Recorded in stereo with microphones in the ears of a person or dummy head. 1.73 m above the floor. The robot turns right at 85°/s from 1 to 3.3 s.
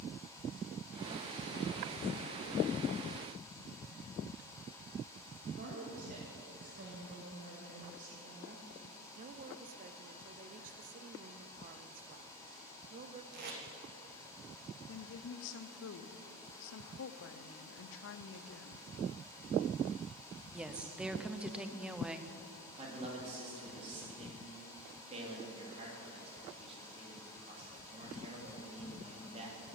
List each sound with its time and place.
5.6 s a woman speaking: 50° right (ahead or behind), 1.8 m
9.2 s a woman speaking: 45° right (ahead or behind), 0.7 m
13.3 s tape being pulled: 55° right (ahead or behind), 1.6 m
14.9 s a woman speaking: 70° left (ahead or behind), 0.6 m
20.5 s a woman speaking: 5° right (ahead or behind), 0.6 m
22.8 s a man speaking: 30° right (ahead or behind), 3 m